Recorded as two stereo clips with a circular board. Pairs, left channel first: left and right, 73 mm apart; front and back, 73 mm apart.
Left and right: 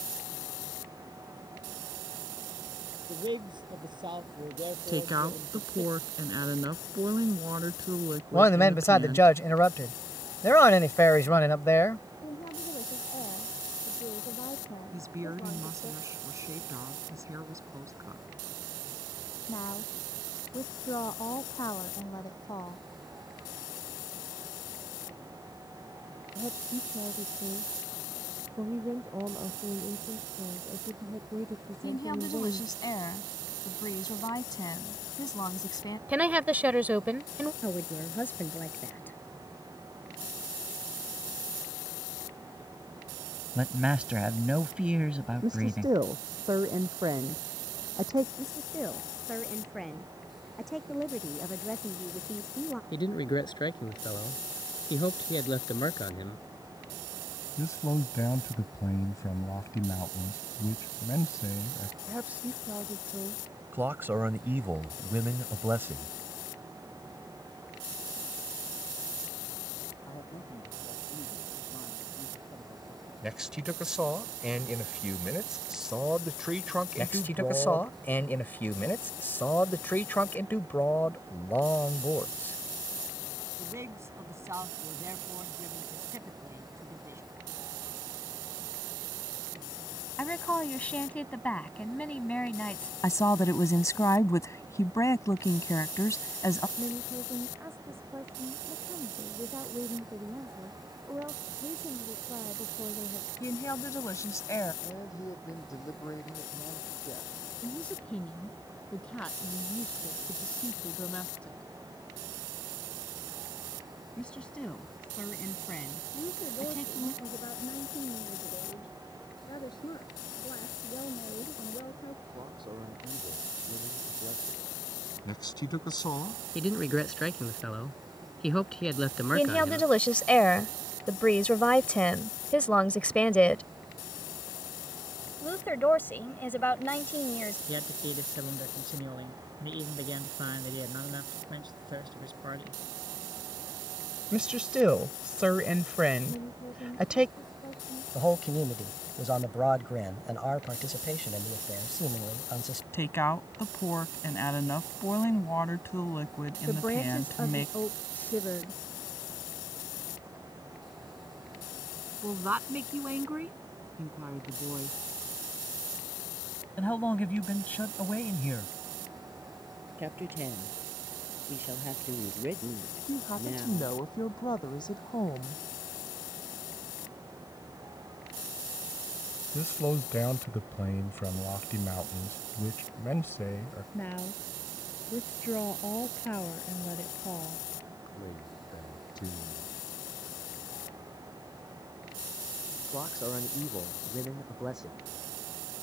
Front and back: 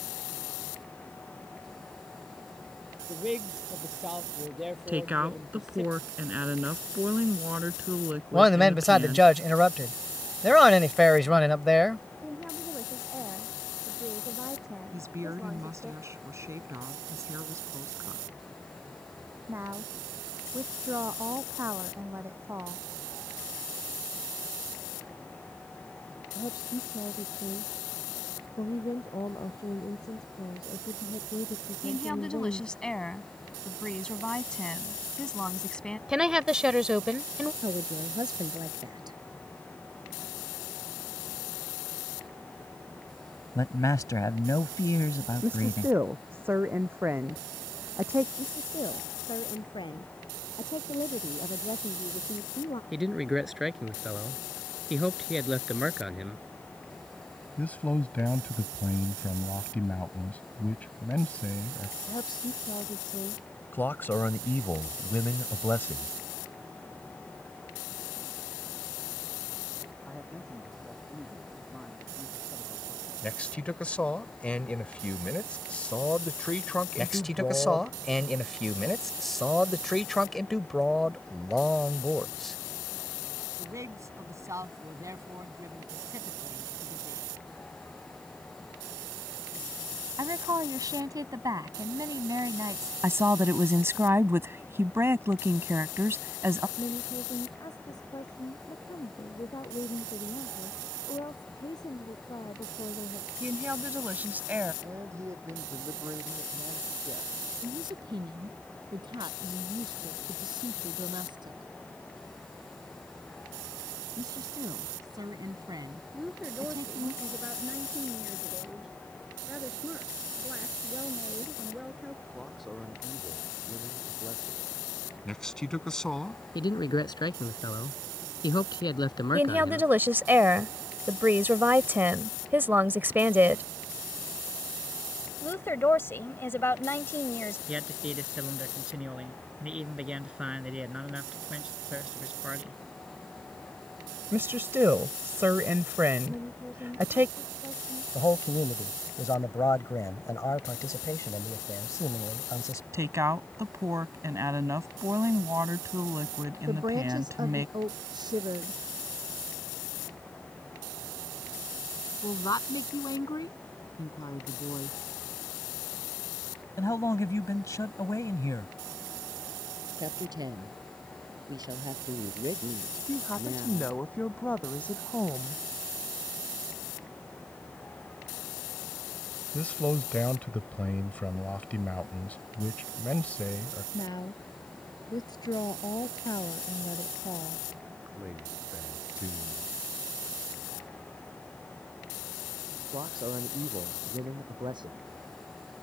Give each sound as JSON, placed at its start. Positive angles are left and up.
{"t": 3.1, "sound": "a man speaking", "azimuth_deg": -95}
{"t": 4.9, "sound": "a woman speaking", "azimuth_deg": -110}
{"t": 8.3, "sound": "a man speaking", "azimuth_deg": 90}
{"t": 12.2, "sound": "a woman speaking", "azimuth_deg": 95}
{"t": 14.9, "sound": "a woman speaking", "azimuth_deg": -135}
{"t": 19.5, "sound": "a woman speaking", "azimuth_deg": 120}
{"t": 26.4, "sound": "a woman speaking", "azimuth_deg": -35}
{"t": 31.8, "sound": "a woman speaking", "azimuth_deg": 75}
{"t": 36.1, "sound": "a woman speaking", "azimuth_deg": -115}
{"t": 37.6, "sound": "a woman speaking", "azimuth_deg": 155}
{"t": 43.5, "sound": "a man speaking", "azimuth_deg": -20}
{"t": 45.4, "sound": "a woman speaking", "azimuth_deg": -120}
{"t": 48.4, "sound": "a woman speaking", "azimuth_deg": 5}
{"t": 52.9, "sound": "a man speaking", "azimuth_deg": 95}
{"t": 57.6, "sound": "a man speaking", "azimuth_deg": 65}
{"t": 62.1, "sound": "a woman speaking", "azimuth_deg": -20}
{"t": 63.7, "sound": "a man speaking", "azimuth_deg": -45}
{"t": 70.1, "sound": "a man speaking", "azimuth_deg": 85}
{"t": 73.2, "sound": "a man speaking", "azimuth_deg": -30}
{"t": 77.0, "sound": "a man speaking", "azimuth_deg": 80}
{"t": 83.6, "sound": "a man speaking", "azimuth_deg": -140}
{"t": 90.2, "sound": "a woman speaking", "azimuth_deg": 160}
{"t": 93.0, "sound": "a woman speaking", "azimuth_deg": 130}
{"t": 96.8, "sound": "a woman speaking", "azimuth_deg": -30}
{"t": 103.4, "sound": "a woman speaking", "azimuth_deg": 120}
{"t": 104.8, "sound": "a man speaking", "azimuth_deg": 130}
{"t": 107.6, "sound": "a woman speaking", "azimuth_deg": 165}
{"t": 114.2, "sound": "a woman speaking", "azimuth_deg": 165}
{"t": 116.1, "sound": "a woman speaking", "azimuth_deg": 95}
{"t": 122.3, "sound": "a man speaking", "azimuth_deg": -90}
{"t": 125.2, "sound": "a man speaking", "azimuth_deg": 80}
{"t": 126.5, "sound": "a man speaking", "azimuth_deg": 5}
{"t": 129.3, "sound": "a woman speaking", "azimuth_deg": 150}
{"t": 135.4, "sound": "a woman speaking", "azimuth_deg": 40}
{"t": 137.7, "sound": "a man speaking", "azimuth_deg": -105}
{"t": 144.3, "sound": "a woman speaking", "azimuth_deg": -160}
{"t": 146.3, "sound": "a woman speaking", "azimuth_deg": 75}
{"t": 148.2, "sound": "a man speaking", "azimuth_deg": -5}
{"t": 152.9, "sound": "a woman speaking", "azimuth_deg": 140}
{"t": 156.7, "sound": "a woman speaking", "azimuth_deg": 155}
{"t": 162.2, "sound": "a woman speaking", "azimuth_deg": -25}
{"t": 166.8, "sound": "a man speaking", "azimuth_deg": 25}
{"t": 170.0, "sound": "a woman speaking", "azimuth_deg": -150}
{"t": 173.1, "sound": "a woman speaking", "azimuth_deg": 70}
{"t": 179.5, "sound": "a man speaking", "azimuth_deg": 55}
{"t": 183.9, "sound": "a woman speaking", "azimuth_deg": 25}
{"t": 187.8, "sound": "a man speaking", "azimuth_deg": 105}
{"t": 192.9, "sound": "a man speaking", "azimuth_deg": -175}